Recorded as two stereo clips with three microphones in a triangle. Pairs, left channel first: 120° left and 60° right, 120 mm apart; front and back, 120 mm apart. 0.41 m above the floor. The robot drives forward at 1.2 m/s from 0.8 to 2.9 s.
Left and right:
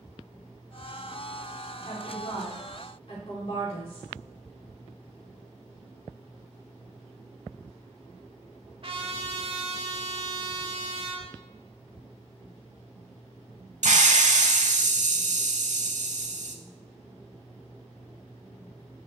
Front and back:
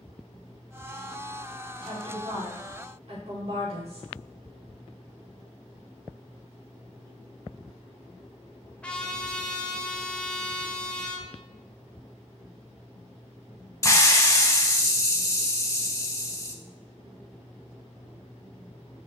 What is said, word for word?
Chapter five. At Bombardas.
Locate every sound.
1.8 s a woman speaking: 140° left, 3 m; by 4.1 s 155° left, 4 m
8.8 s a trumpet: 80° right, 1.1 m
13.8 s a hiss: 65° right, 0.7 m